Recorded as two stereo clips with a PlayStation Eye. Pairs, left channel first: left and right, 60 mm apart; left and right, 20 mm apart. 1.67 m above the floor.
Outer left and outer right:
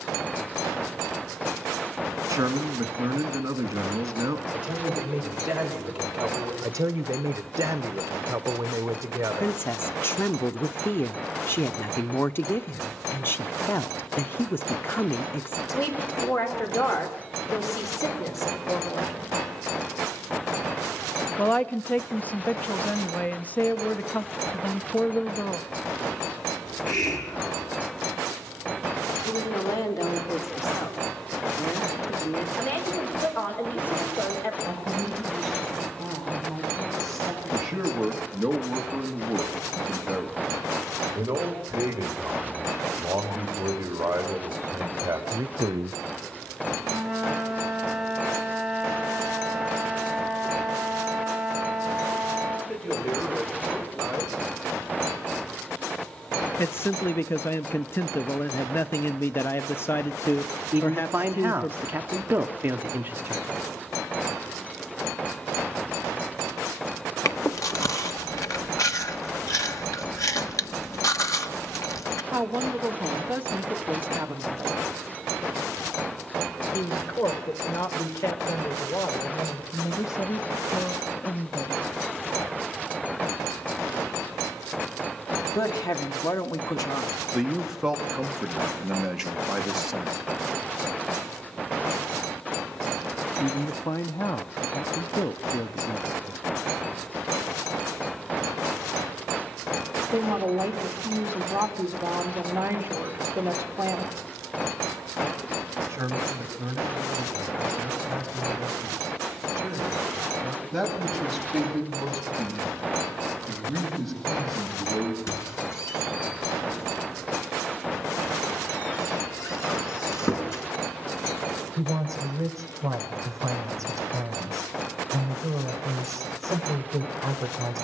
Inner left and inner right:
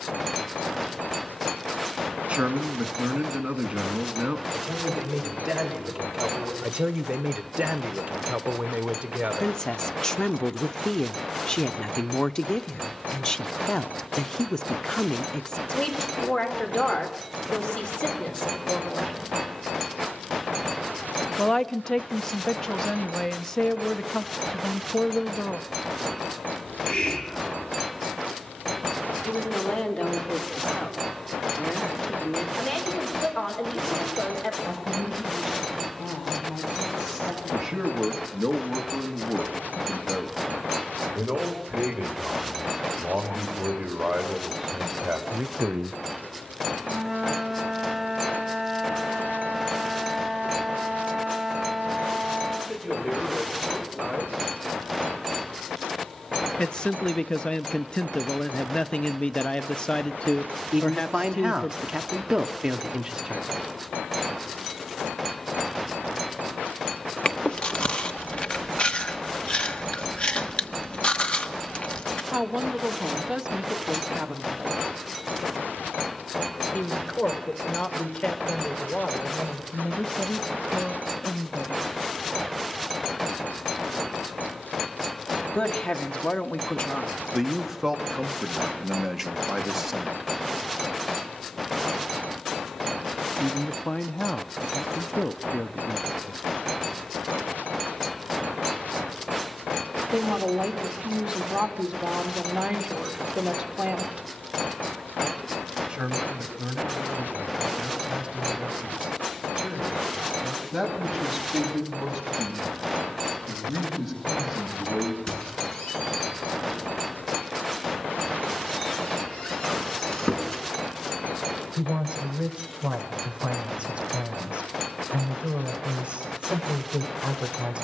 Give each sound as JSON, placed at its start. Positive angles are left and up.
{"t": 2.3, "sound": "a man speaking", "side_deg": -65, "distance_m": 2.5}
{"t": 4.5, "sound": "a man speaking", "side_deg": -20, "distance_m": 8.5}
{"t": 6.6, "sound": "a man speaking", "side_deg": -60, "distance_m": 1.0}
{"t": 9.2, "sound": "a woman speaking", "side_deg": 40, "distance_m": 0.7}
{"t": 15.7, "sound": "a woman speaking", "side_deg": 65, "distance_m": 6.0}
{"t": 21.4, "sound": "a woman speaking", "side_deg": 25, "distance_m": 0.9}
{"t": 26.6, "sound": "a hiss", "side_deg": 75, "distance_m": 5.5}
{"t": 29.2, "sound": "a woman speaking", "side_deg": 65, "distance_m": 5.0}
{"t": 32.6, "sound": "a woman speaking", "side_deg": 35, "distance_m": 6.5}
{"t": 34.6, "sound": "a woman speaking", "side_deg": 0, "distance_m": 9.5}
{"t": 37.5, "sound": "a man speaking", "side_deg": -10, "distance_m": 1.9}
{"t": 41.1, "sound": "a man speaking", "side_deg": -45, "distance_m": 3.5}
{"t": 45.3, "sound": "a man speaking", "side_deg": -80, "distance_m": 0.8}
{"t": 46.8, "sound": "a flute", "side_deg": -10, "distance_m": 2.5}
{"t": 52.7, "sound": "a man speaking", "side_deg": 15, "distance_m": 7.0}
{"t": 56.6, "sound": "a man speaking", "side_deg": 40, "distance_m": 0.6}
{"t": 60.7, "sound": "a man speaking", "side_deg": -35, "distance_m": 1.3}
{"t": 67.2, "sound": "chewing", "side_deg": 65, "distance_m": 1.4}
{"t": 72.3, "sound": "a woman speaking", "side_deg": -30, "distance_m": 2.0}
{"t": 76.7, "sound": "a man speaking", "side_deg": 70, "distance_m": 2.5}
{"t": 79.7, "sound": "a woman speaking", "side_deg": 60, "distance_m": 1.3}
{"t": 85.5, "sound": "a woman speaking", "side_deg": 90, "distance_m": 1.8}
{"t": 87.3, "sound": "a man speaking", "side_deg": -10, "distance_m": 1.5}
{"t": 93.4, "sound": "a man speaking", "side_deg": 55, "distance_m": 0.7}
{"t": 100.1, "sound": "a woman speaking", "side_deg": -35, "distance_m": 3.0}
{"t": 105.9, "sound": "a man speaking", "side_deg": -45, "distance_m": 6.5}
{"t": 110.7, "sound": "a man speaking", "side_deg": 0, "distance_m": 10.0}
{"t": 115.3, "sound": "a squeak", "side_deg": 55, "distance_m": 7.5}
{"t": 121.8, "sound": "a woman speaking", "side_deg": -65, "distance_m": 7.0}